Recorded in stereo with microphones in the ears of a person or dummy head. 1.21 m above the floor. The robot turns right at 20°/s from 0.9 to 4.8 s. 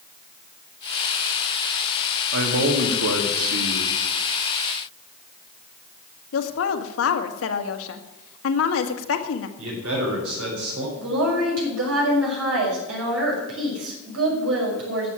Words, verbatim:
I am always glad to see you. You'll spoil the flowers, said Alyosha, and Mama is expecting them. You'd better have said so. Glory to God in the highest, and on earth peace, goodwill towards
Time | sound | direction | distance
2.3 | a man speaking | 120° right | 2.5 m
6.3 | a woman speaking | 80° left | 1.6 m
9.6 | a man speaking | 90° right | 6 m
11.0 | a woman speaking | 80° right | 5.5 m